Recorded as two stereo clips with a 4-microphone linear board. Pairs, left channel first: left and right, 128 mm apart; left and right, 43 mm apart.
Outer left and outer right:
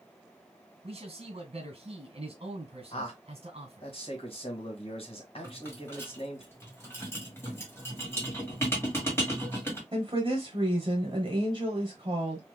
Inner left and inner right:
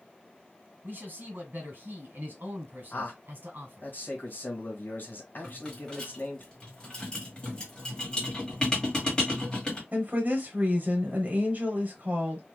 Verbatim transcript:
We shall see what better he, in his own person, ah, has to offer. That sacred symbol of yours has actually given its name. And for this reason, an angel is called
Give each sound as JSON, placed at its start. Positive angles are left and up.
{"t": 0.8, "sound": "a man speaking", "side_deg": -45, "distance_m": 2.0}
{"t": 2.9, "sound": "a man speaking", "side_deg": 50, "distance_m": 1.6}
{"t": 5.4, "sound": "a rattle", "side_deg": 20, "distance_m": 1.7}
{"t": 9.9, "sound": "a woman speaking", "side_deg": -35, "distance_m": 1.1}